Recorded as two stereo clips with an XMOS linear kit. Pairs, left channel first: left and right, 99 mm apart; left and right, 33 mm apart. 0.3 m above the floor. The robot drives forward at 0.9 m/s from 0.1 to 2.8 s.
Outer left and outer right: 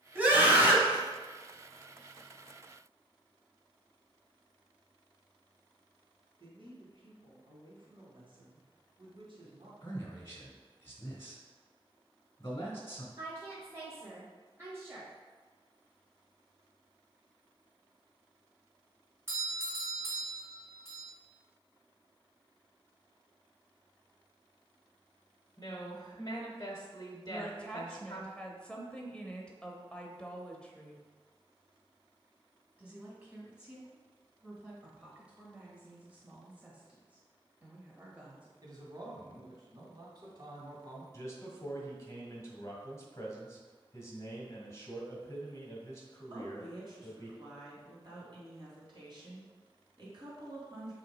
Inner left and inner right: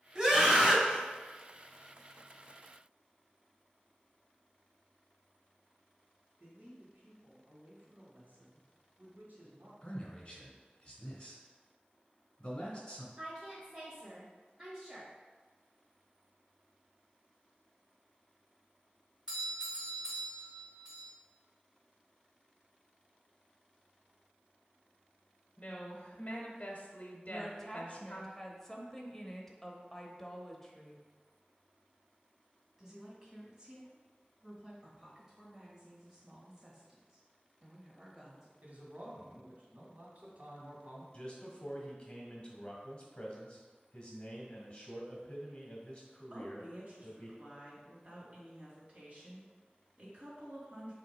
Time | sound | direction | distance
0.1 | a scream | 20° right (ahead or behind) | 2 m
6.4 | a man speaking | 55° right (ahead or behind) | 2 m
9.8 | a man speaking | 25° left (ahead or behind) | 2.5 m
13.2 | a woman speaking | 25° right (ahead or behind) | 2.0 m
19.3 | a doorbell | 25° right (ahead or behind) | 1.8 m
25.6 | a woman speaking | 35° left (ahead or behind) | 1.1 m
27.3 | a woman speaking | 10° left (ahead or behind) | 0.9 m
32.8 | a woman speaking | 15° right (ahead or behind) | 2.5 m
34.8 | a woman speaking | 15° right (ahead or behind) | 1.3 m
38.6 | a man speaking | 40° right (ahead or behind) | 2 m
41.1 | a man speaking | 30° left (ahead or behind) | 1.9 m
46.3 | a woman speaking | 50° right (ahead or behind) | 2.5 m